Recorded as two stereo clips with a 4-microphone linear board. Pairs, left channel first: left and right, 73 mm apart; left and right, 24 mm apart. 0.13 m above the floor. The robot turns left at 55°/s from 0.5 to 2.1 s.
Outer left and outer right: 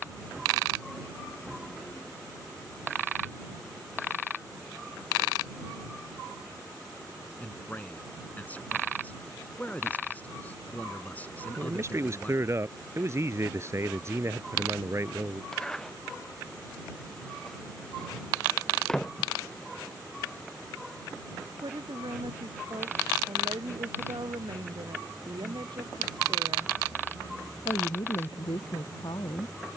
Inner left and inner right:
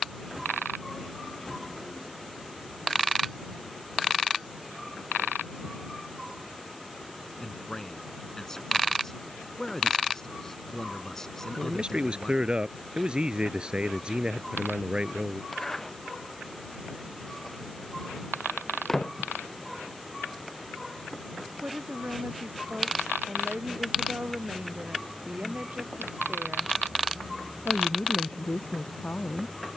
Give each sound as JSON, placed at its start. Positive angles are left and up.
{"t": 7.4, "sound": "a man speaking", "side_deg": 20}
{"t": 11.6, "sound": "a man speaking", "side_deg": -40}
{"t": 15.5, "sound": "a zipper", "side_deg": 10}
{"t": 21.4, "sound": "a woman speaking", "side_deg": -80}
{"t": 27.6, "sound": "a woman speaking", "side_deg": 75}